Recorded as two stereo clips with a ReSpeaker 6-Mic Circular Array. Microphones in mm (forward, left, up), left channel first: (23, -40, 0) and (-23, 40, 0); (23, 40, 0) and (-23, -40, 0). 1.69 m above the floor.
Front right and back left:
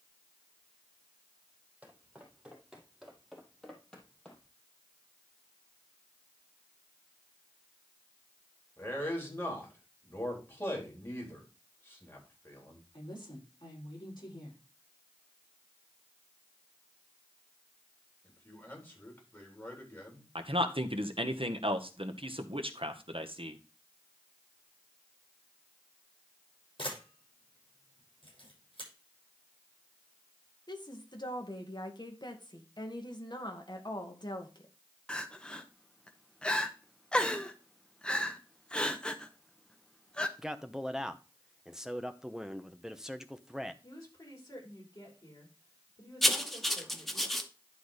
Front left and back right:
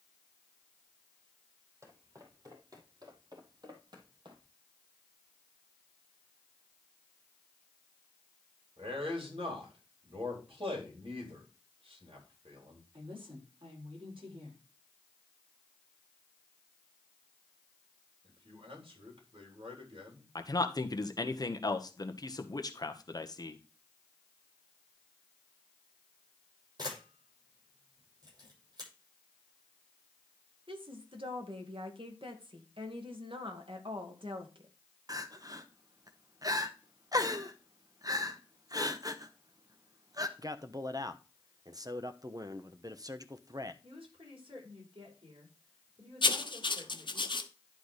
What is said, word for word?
There is not, nor play neither, snapped Phelan. I listen. I am waiting to hear. If you answer it, they write again. I cannot think it is anything else than a piece of witchcraft that I see. This is the doll baby I gave Betsy, and it is not at all delicate. Got the bullet out and sewed up the wound with a bit of surgical thread. He was pretty certain you'd get here, but he was also certain that you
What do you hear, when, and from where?
1.8 s footsteps: 170° right, 3 m; by 4.5 s 130° right, 3 m
8.8 s a man speaking: 125° right, 4 m
12.9 s a woman speaking: 100° right, 6 m
18.2 s a man speaking: 125° right, 3.5 m
20.4 s a man speaking: 105° left, 1.1 m
26.8 s a camera shutter: 75° right, 7 m
30.7 s a woman speaking: 100° right, 1.8 m
35.1 s crying: 135° right, 0.8 m
40.4 s a man speaking: 155° right, 0.9 m
43.8 s a woman speaking: 105° right, 5 m
46.2 s writing: 30° left, 0.8 m